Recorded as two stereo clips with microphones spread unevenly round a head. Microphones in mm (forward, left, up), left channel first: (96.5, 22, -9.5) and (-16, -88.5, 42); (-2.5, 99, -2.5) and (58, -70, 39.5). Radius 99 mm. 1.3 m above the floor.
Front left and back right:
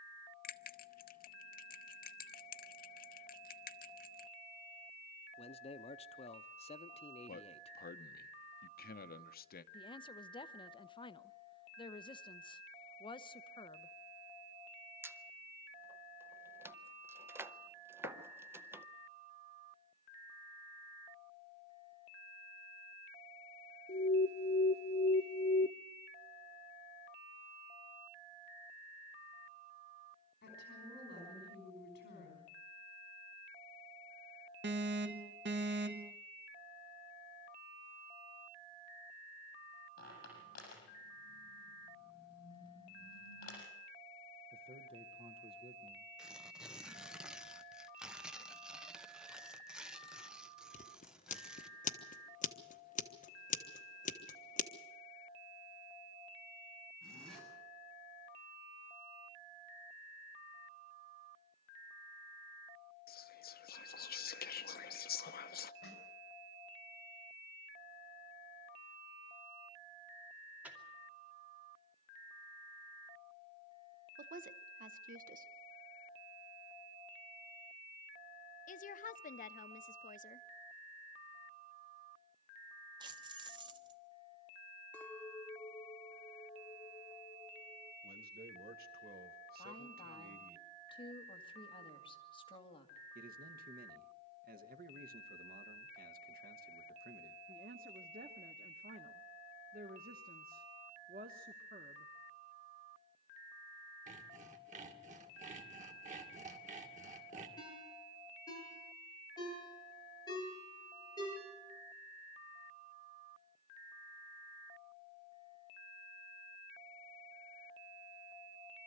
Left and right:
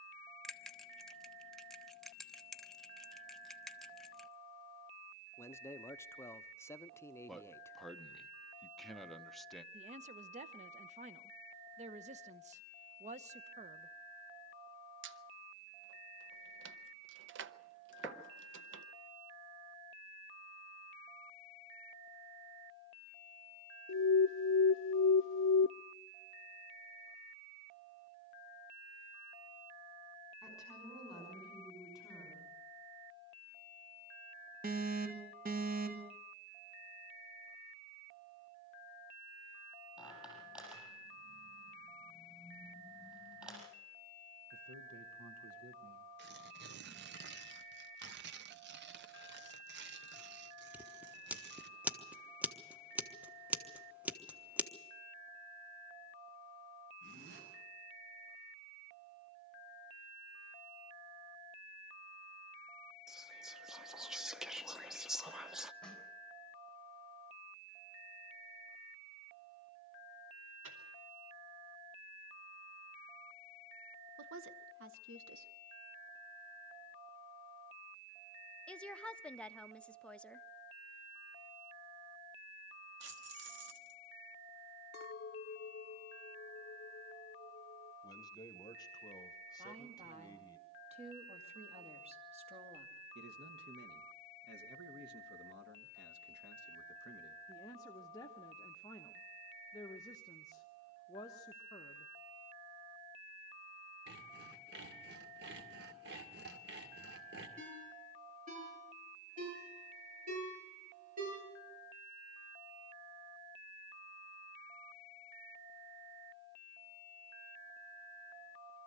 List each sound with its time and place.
0.4 s a bell: 10° left, 0.7 m
5.4 s a man speaking: 45° left, 0.6 m
7.3 s a man speaking: 20° left, 0.8 m
9.7 s a woman speaking: 20° right, 0.8 m
15.0 s a squeak: 65° right, 0.6 m
18.0 s tapping: 20° left, 1.8 m
23.9 s an alarm: 90° left, 0.5 m
30.4 s a woman speaking: 20° left, 5.5 m
34.6 s an alarm: 120° right, 1.4 m
40.0 s a squeak: 15° left, 7 m
44.5 s a man speaking: 80° right, 1.1 m
46.2 s tearing paper: 40° right, 1.1 m
50.7 s scissors: 15° left, 1.2 m
57.0 s a zipper: 45° right, 7.5 m
63.1 s whispering: 15° left, 0.7 m
65.8 s a snare drum: 20° left, 4 m
70.6 s a microwave: 55° right, 2.5 m
74.2 s a woman speaking: 95° right, 1.1 m
78.7 s a woman speaking: 30° left, 0.6 m
83.0 s keys jangling: 85° right, 1.1 m
84.9 s a clink: 145° left, 0.6 m
88.0 s a man speaking: 175° left, 1.2 m
89.6 s a woman speaking: 15° right, 2.5 m
93.2 s a man speaking: 110° right, 1.2 m
97.5 s a woman speaking: 175° right, 0.8 m
104.1 s sawing: 105° right, 2 m
107.6 s a ringtone: 25° right, 9.5 m